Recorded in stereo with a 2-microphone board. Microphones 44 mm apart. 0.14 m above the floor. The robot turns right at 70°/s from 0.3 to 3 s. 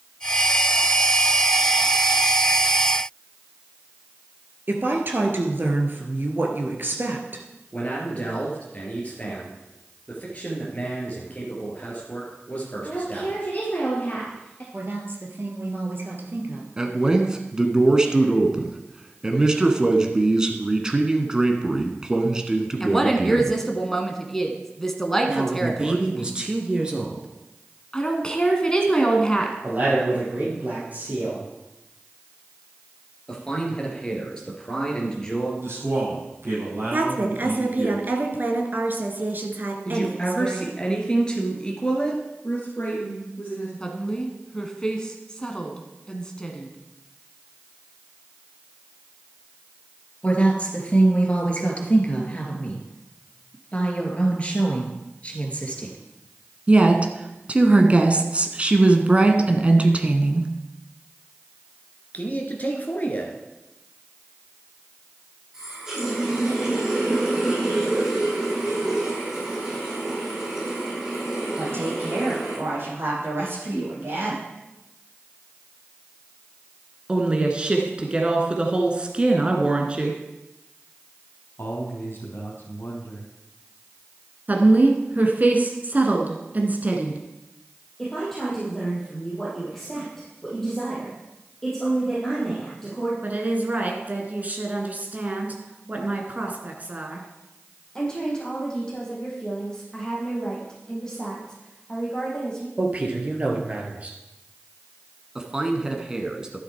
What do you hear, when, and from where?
4.7 s a woman speaking: 50° right (ahead or behind), 2.5 m
7.7 s a man speaking: 30° left (ahead or behind), 3 m
12.8 s a woman speaking: 45° left (ahead or behind), 3 m
14.7 s a woman speaking: 50° right (ahead or behind), 2.5 m
16.8 s a man speaking: 15° right (ahead or behind), 1.4 m
22.8 s a woman speaking: 5° left (ahead or behind), 1.3 m
25.3 s a man speaking: 20° right (ahead or behind), 2 m
27.9 s a woman speaking: 20° left (ahead or behind), 1.6 m
29.6 s a man speaking: 40° right (ahead or behind), 5.5 m
33.3 s a man speaking: 20° left (ahead or behind), 3 m
35.6 s a man speaking: 75° right (ahead or behind), 7 m
36.9 s a woman speaking: 45° right (ahead or behind), 2.0 m
39.9 s a woman speaking: 20° left (ahead or behind), 2.5 m
42.4 s a woman speaking: 35° left (ahead or behind), 4 m
43.8 s a woman speaking: 20° left (ahead or behind), 1.5 m
50.2 s a woman speaking: 30° left (ahead or behind), 2.5 m
56.7 s a woman speaking: 30° right (ahead or behind), 1.3 m
62.1 s a man speaking: 40° left (ahead or behind), 2.5 m
65.5 s a running tap: 10° right (ahead or behind), 4 m
71.6 s a woman speaking: 60° right (ahead or behind), 6 m
77.1 s a woman speaking: 25° right (ahead or behind), 1.6 m
81.6 s a man speaking: 65° left (ahead or behind), 5 m
84.5 s a woman speaking: 40° right (ahead or behind), 1.6 m
88.0 s a woman speaking: 5° left (ahead or behind), 4.5 m
93.2 s a woman speaking: 40° right (ahead or behind), 2 m
98.0 s a woman speaking: 15° left (ahead or behind), 5.5 m
102.8 s a man speaking: 30° right (ahead or behind), 2.5 m
105.3 s a man speaking: 15° right (ahead or behind), 1.5 m